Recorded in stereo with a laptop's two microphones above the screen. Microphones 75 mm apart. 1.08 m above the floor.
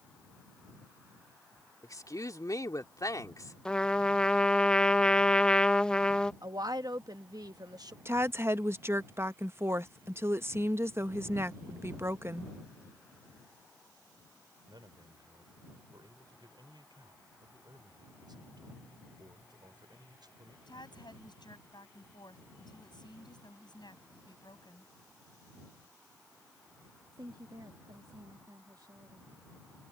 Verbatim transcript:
Excuse me with thanks. A wide open V from the shore. Tad's head was jerked back and forth until it seemed as though his neck would be broken. None of them, however, were able to give any account of the omen he received, or to offer any explanation. Tad's head was jerked back and forth until it seemed as though his neck would be broken. Thank you, Derek, for the sign I found her shoulder.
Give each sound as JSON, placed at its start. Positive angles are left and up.
{"t": 1.8, "sound": "a woman speaking", "side_deg": 50}
{"t": 3.6, "sound": "a trumpet", "side_deg": 10}
{"t": 6.4, "sound": "a woman speaking", "side_deg": -60}
{"t": 8.1, "sound": "a woman speaking", "side_deg": -35}
{"t": 14.7, "sound": "a man speaking", "side_deg": -85}
{"t": 20.7, "sound": "a woman speaking", "side_deg": 80}
{"t": 27.1, "sound": "a woman speaking", "side_deg": -75}